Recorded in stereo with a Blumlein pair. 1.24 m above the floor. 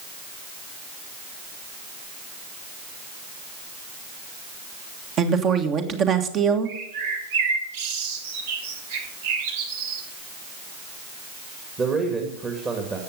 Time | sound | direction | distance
5.2 | a woman speaking | 30° right | 1.6 m
6.7 | a bird | 55° right | 1.9 m
11.8 | a man speaking | 20° right | 2.0 m